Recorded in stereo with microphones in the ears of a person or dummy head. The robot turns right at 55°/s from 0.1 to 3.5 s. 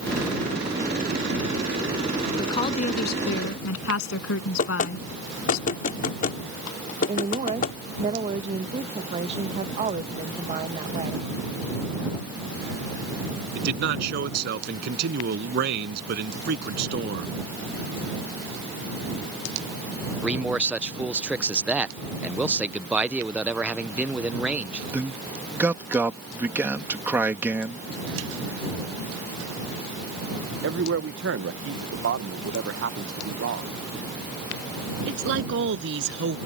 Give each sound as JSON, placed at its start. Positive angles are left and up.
{"t": 2.4, "sound": "a woman speaking", "azimuth_deg": 20}
{"t": 4.6, "sound": "knocking", "side_deg": 45}
{"t": 7.1, "sound": "a woman speaking", "side_deg": -35}
{"t": 13.6, "sound": "a man speaking", "side_deg": -60}
{"t": 20.2, "sound": "a man speaking", "side_deg": -5}
{"t": 24.9, "sound": "a man speaking", "side_deg": -15}
{"t": 30.6, "sound": "a man speaking", "side_deg": -65}
{"t": 35.1, "sound": "a woman speaking", "side_deg": -70}